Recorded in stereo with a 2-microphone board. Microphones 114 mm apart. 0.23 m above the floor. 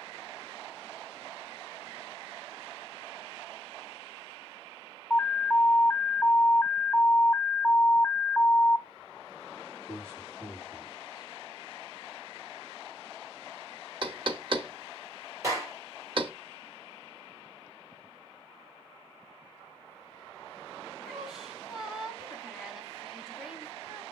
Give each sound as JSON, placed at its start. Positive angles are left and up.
{"t": 5.1, "sound": "an alarm", "side_deg": 10, "distance_m": 0.9}
{"t": 9.9, "sound": "a man speaking", "side_deg": -20, "distance_m": 3.5}
{"t": 14.0, "sound": "knocking", "side_deg": -45, "distance_m": 0.9}
{"t": 15.4, "sound": "a clap", "side_deg": -25, "distance_m": 4.0}
{"t": 21.0, "sound": "a woman speaking", "side_deg": 0, "distance_m": 2.5}